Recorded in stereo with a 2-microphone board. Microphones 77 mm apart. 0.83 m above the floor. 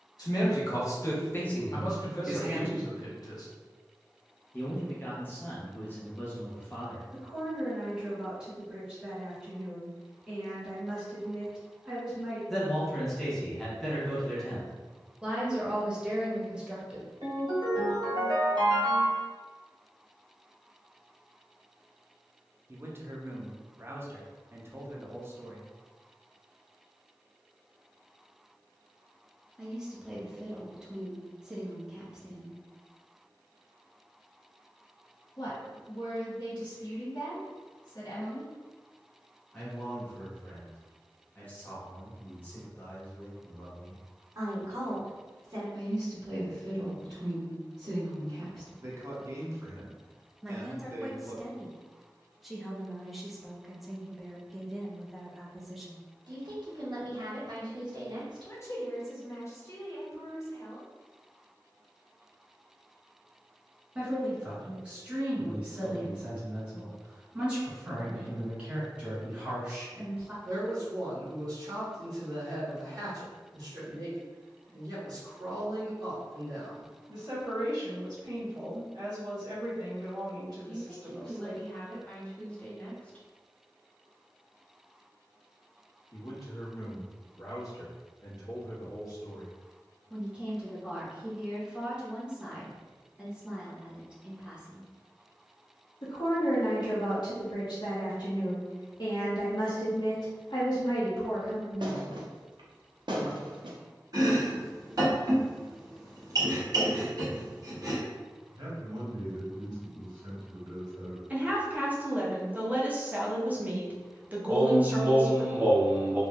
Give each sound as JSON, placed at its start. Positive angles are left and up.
{"t": 0.2, "sound": "a man speaking", "side_deg": 55, "distance_m": 1.0}
{"t": 1.7, "sound": "a man speaking", "side_deg": 55, "distance_m": 1.1}
{"t": 4.5, "sound": "a man speaking", "side_deg": 25, "distance_m": 0.9}
{"t": 7.1, "sound": "a woman speaking", "side_deg": -15, "distance_m": 1.9}
{"t": 12.5, "sound": "a man speaking", "side_deg": 5, "distance_m": 1.0}
{"t": 15.2, "sound": "a woman speaking", "side_deg": -15, "distance_m": 0.9}
{"t": 17.2, "sound": "a ringtone", "side_deg": -75, "distance_m": 1.4}
{"t": 22.7, "sound": "a man speaking", "side_deg": -30, "distance_m": 0.6}
{"t": 29.6, "sound": "a woman speaking", "side_deg": -10, "distance_m": 0.8}
{"t": 35.4, "sound": "a woman speaking", "side_deg": 65, "distance_m": 1.6}
{"t": 39.5, "sound": "a man speaking", "side_deg": 20, "distance_m": 1.3}
{"t": 44.4, "sound": "a woman speaking", "side_deg": -45, "distance_m": 1.4}
{"t": 45.7, "sound": "a woman speaking", "side_deg": -65, "distance_m": 1.8}
{"t": 48.8, "sound": "a man speaking", "side_deg": -40, "distance_m": 0.7}
{"t": 50.4, "sound": "a woman speaking", "side_deg": 0, "distance_m": 0.6}
{"t": 56.3, "sound": "a woman speaking", "side_deg": -65, "distance_m": 1.0}
{"t": 58.5, "sound": "a woman speaking", "side_deg": 35, "distance_m": 0.9}
{"t": 64.0, "sound": "a woman speaking", "side_deg": -15, "distance_m": 1.9}
{"t": 70.5, "sound": "a man speaking", "side_deg": -60, "distance_m": 1.2}
{"t": 77.1, "sound": "a woman speaking", "side_deg": -55, "distance_m": 1.2}
{"t": 80.6, "sound": "a woman speaking", "side_deg": 15, "distance_m": 0.8}
{"t": 86.1, "sound": "a man speaking", "side_deg": 50, "distance_m": 0.9}
{"t": 90.1, "sound": "a woman speaking", "side_deg": -15, "distance_m": 1.1}
{"t": 96.0, "sound": "a woman speaking", "side_deg": 65, "distance_m": 0.8}
{"t": 101.8, "sound": "a thud", "side_deg": -80, "distance_m": 0.5}
{"t": 104.1, "sound": "chopping", "side_deg": -55, "distance_m": 1.6}
{"t": 108.5, "sound": "a man speaking", "side_deg": -70, "distance_m": 1.6}
{"t": 111.3, "sound": "a woman speaking", "side_deg": -20, "distance_m": 0.7}
{"t": 114.5, "sound": "singing", "side_deg": -25, "distance_m": 0.7}